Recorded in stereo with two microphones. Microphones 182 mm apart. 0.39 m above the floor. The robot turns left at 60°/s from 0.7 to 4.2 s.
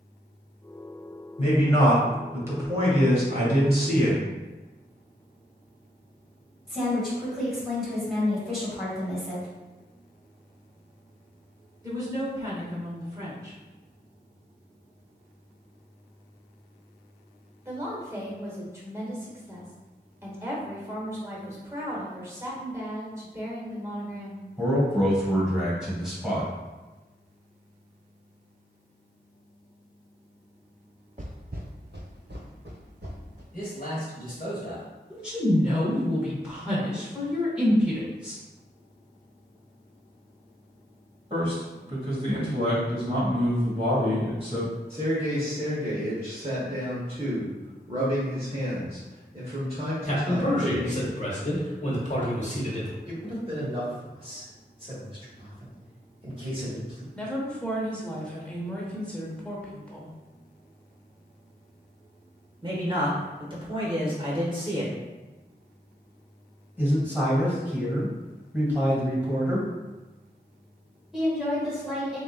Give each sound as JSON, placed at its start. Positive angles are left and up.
{"t": 1.4, "sound": "a man speaking", "azimuth_deg": 50, "distance_m": 1.5}
{"t": 6.7, "sound": "a woman speaking", "side_deg": 0, "distance_m": 1.8}
{"t": 11.8, "sound": "a woman speaking", "side_deg": -20, "distance_m": 1.3}
{"t": 17.6, "sound": "a woman speaking", "side_deg": -15, "distance_m": 1.0}
{"t": 24.6, "sound": "a man speaking", "side_deg": 0, "distance_m": 1.8}
{"t": 31.2, "sound": "footsteps", "side_deg": -40, "distance_m": 0.5}
{"t": 33.5, "sound": "a man speaking", "side_deg": 45, "distance_m": 1.3}
{"t": 35.1, "sound": "a woman speaking", "side_deg": -5, "distance_m": 1.2}
{"t": 41.3, "sound": "a man speaking", "side_deg": -30, "distance_m": 1.6}
{"t": 44.9, "sound": "a man speaking", "side_deg": -30, "distance_m": 0.9}
{"t": 50.0, "sound": "a man speaking", "side_deg": 40, "distance_m": 1.3}
{"t": 53.1, "sound": "a man speaking", "side_deg": -30, "distance_m": 1.4}
{"t": 57.1, "sound": "a woman speaking", "side_deg": 5, "distance_m": 0.9}
{"t": 62.6, "sound": "a man speaking", "side_deg": -25, "distance_m": 1.2}
{"t": 66.8, "sound": "a man speaking", "side_deg": -10, "distance_m": 2.0}
{"t": 71.1, "sound": "a woman speaking", "side_deg": -5, "distance_m": 1.3}